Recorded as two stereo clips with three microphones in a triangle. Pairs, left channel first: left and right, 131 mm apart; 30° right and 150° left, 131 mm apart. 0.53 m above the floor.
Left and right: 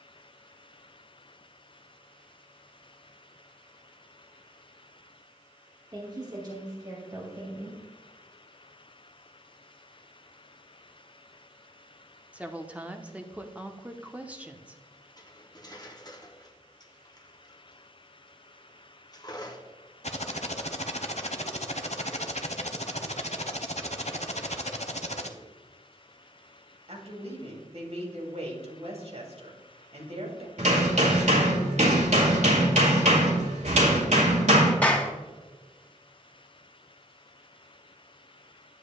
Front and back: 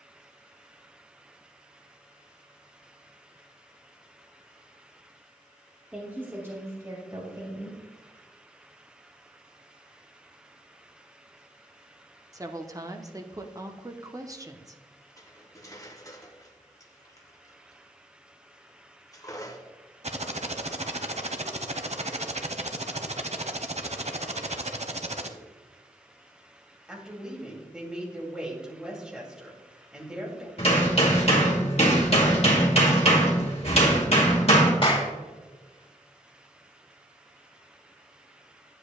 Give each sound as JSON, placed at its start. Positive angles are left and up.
{"t": 5.9, "sound": "a woman speaking", "azimuth_deg": -130, "distance_m": 1.1}
{"t": 12.3, "sound": "a woman speaking", "azimuth_deg": -160, "distance_m": 0.7}
{"t": 15.2, "sound": "cutlery clinking", "azimuth_deg": 30, "distance_m": 0.9}
{"t": 20.0, "sound": "typing on a keyboard", "azimuth_deg": 120, "distance_m": 0.7}
{"t": 26.9, "sound": "a woman speaking", "azimuth_deg": -125, "distance_m": 2.5}
{"t": 30.6, "sound": "hammering", "azimuth_deg": -65, "distance_m": 2.0}
{"t": 34.8, "sound": "a clap", "azimuth_deg": 15, "distance_m": 1.8}